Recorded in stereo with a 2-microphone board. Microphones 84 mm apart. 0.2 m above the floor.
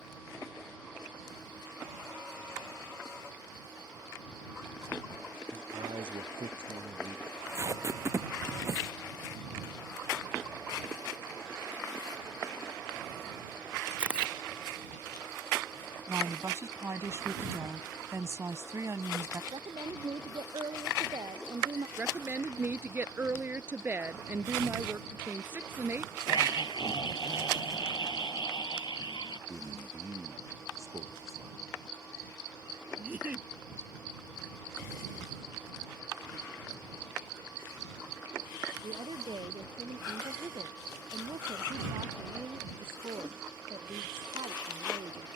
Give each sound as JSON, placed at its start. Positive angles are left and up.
{"t": 5.5, "sound": "a man speaking", "side_deg": -80}
{"t": 7.3, "sound": "tape being pulled", "side_deg": -35}
{"t": 14.0, "sound": "a camera shutter", "side_deg": -15}
{"t": 16.1, "sound": "a woman speaking", "side_deg": -35}
{"t": 19.5, "sound": "a woman speaking", "side_deg": -70}
{"t": 22.0, "sound": "a woman speaking", "side_deg": -25}
{"t": 26.3, "sound": "a scream", "side_deg": 75}
{"t": 29.5, "sound": "a man speaking", "side_deg": -35}
{"t": 33.0, "sound": "a giggle", "side_deg": -20}
{"t": 38.8, "sound": "a woman speaking", "side_deg": -80}